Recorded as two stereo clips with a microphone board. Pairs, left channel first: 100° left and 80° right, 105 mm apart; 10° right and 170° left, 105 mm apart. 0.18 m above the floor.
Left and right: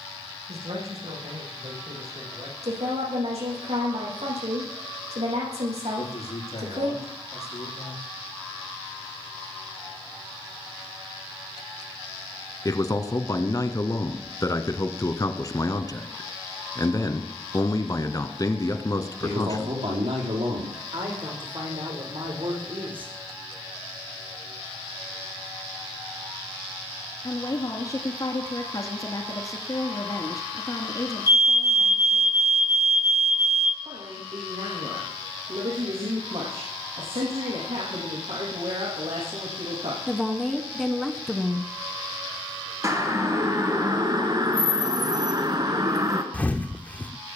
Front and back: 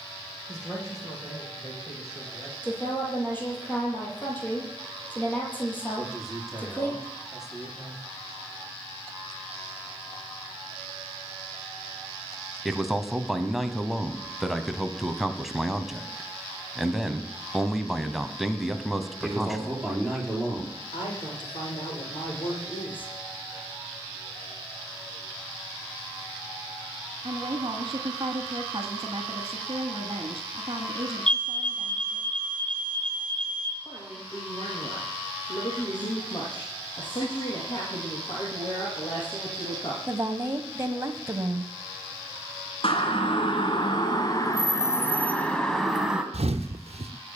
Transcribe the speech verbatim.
To fill up the measure of crime by effrontery, to denounce himself, to clean. It was also by night alone that I could hope to accomplish my object, and then only by adopting the utmost precaution. It was also by night alone. I've got to find out what my work is. On the way home, she confided to her cousins a method of securing revenge upon the agent for selling them to Brit. Following eighty-nine year Liberty resumed much. A century and a half had been required to wear out the last Silver Cup. The valet then left the room.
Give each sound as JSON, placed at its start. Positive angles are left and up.
{"t": 0.5, "sound": "a man speaking", "azimuth_deg": -70, "distance_m": 9.5}
{"t": 2.6, "sound": "a woman speaking", "azimuth_deg": -85, "distance_m": 7.5}
{"t": 6.0, "sound": "a man speaking", "azimuth_deg": 80, "distance_m": 6.5}
{"t": 12.7, "sound": "a man speaking", "azimuth_deg": 85, "distance_m": 1.2}
{"t": 19.2, "sound": "a man speaking", "azimuth_deg": -100, "distance_m": 5.0}
{"t": 20.9, "sound": "a man speaking", "azimuth_deg": -45, "distance_m": 6.5}
{"t": 27.2, "sound": "a woman speaking", "azimuth_deg": 135, "distance_m": 1.7}
{"t": 31.3, "sound": "a fire alarm", "azimuth_deg": -80, "distance_m": 2.0}
{"t": 33.9, "sound": "a man speaking", "azimuth_deg": -60, "distance_m": 7.5}
{"t": 40.1, "sound": "a woman speaking", "azimuth_deg": -170, "distance_m": 1.1}
{"t": 42.8, "sound": "a siren", "azimuth_deg": -25, "distance_m": 3.0}
{"t": 46.3, "sound": "a thud", "azimuth_deg": 175, "distance_m": 1.4}